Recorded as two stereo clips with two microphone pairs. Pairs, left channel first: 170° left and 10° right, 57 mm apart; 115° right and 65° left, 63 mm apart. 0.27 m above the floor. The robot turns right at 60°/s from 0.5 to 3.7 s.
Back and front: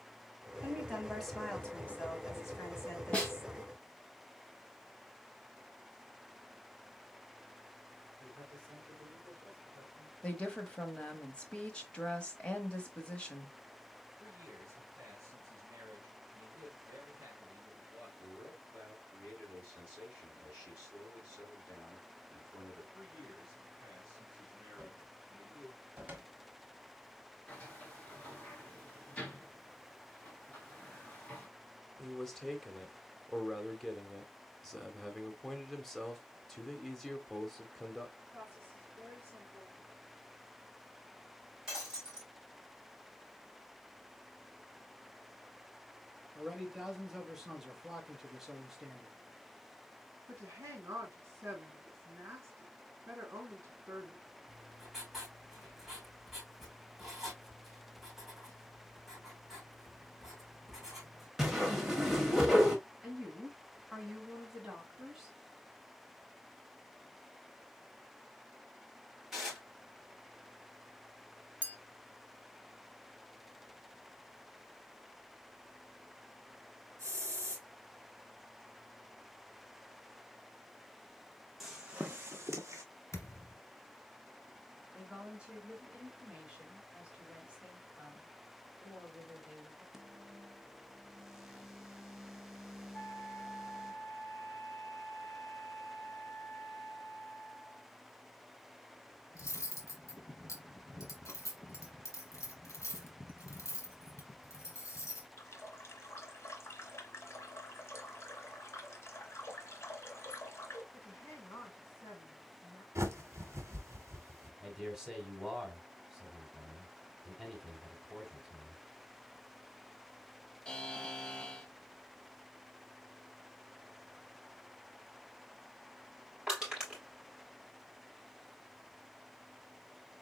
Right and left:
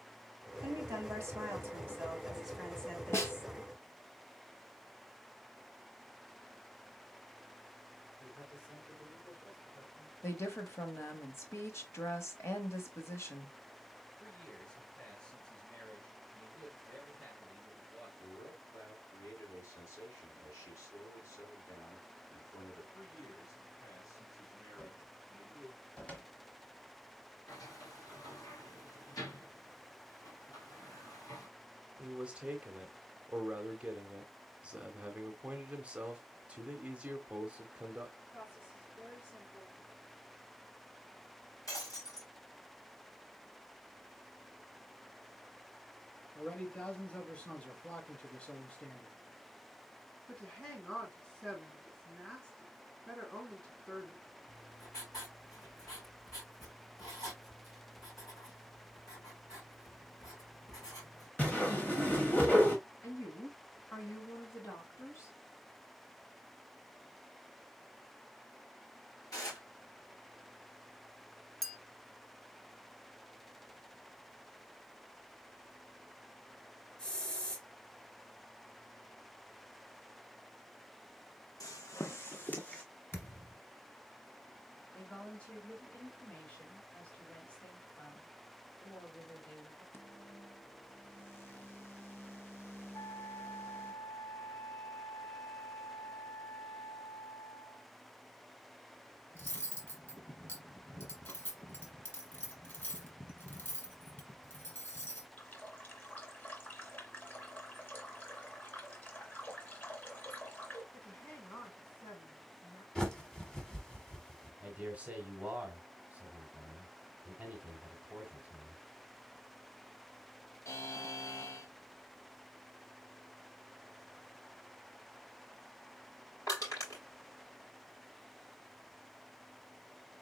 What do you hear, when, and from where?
0.6 s a woman speaking: 40° left, 1.7 m; by 3.5 s 145° right, 1.7 m
3.1 s a snare drum: 130° right, 1.9 m; by 3.3 s 115° right, 1.9 m
8.2 s a man speaking: 60° right, 3 m
10.2 s a woman speaking: 130° right, 1.2 m
14.2 s a man speaking: 40° right, 3.5 m
18.2 s a man speaking: 75° right, 3.5 m
22.9 s a man speaking: 105° right, 3.5 m
24.8 s a cupboard door: 55° right, 1.2 m
27.5 s a sliding door: 125° right, 1.7 m
32.0 s a man speaking: 90° left, 1.0 m
38.2 s a woman speaking: 65° right, 3 m
41.7 s breaking glass: 85° right, 4 m
46.4 s a man speaking: 80° right, 0.9 m
50.3 s a woman speaking: 45° right, 3 m
54.5 s writing: 95° right, 4 m
61.4 s a whoosh: 90° right, 1.4 m
63.0 s a woman speaking: 90° right, 2 m
69.3 s dishes clattering: 95° right, 3 m
71.6 s a clink: 170° left, 0.6 m
77.0 s a hiss: 40° right, 3 m
81.6 s footsteps: 95° right, 1.0 m; by 82.8 s 40° right, 1.3 m
83.1 s a thud: 160° right, 1.0 m
84.9 s a woman speaking: 65° right, 1.4 m
89.9 s a microwave: 90° right, 0.9 m
92.9 s a flute: 140° right, 1.8 m
99.3 s cutlery clinking: 165° right, 1.8 m
105.4 s a running tap: 165° right, 1.3 m
110.9 s a woman speaking: 160° right, 2.5 m
113.0 s a bird: 35° right, 1.0 m
114.6 s a man speaking: 60° left, 1.6 m
120.7 s a buzzer: 120° right, 0.7 m
126.5 s crushing: 90° right, 4 m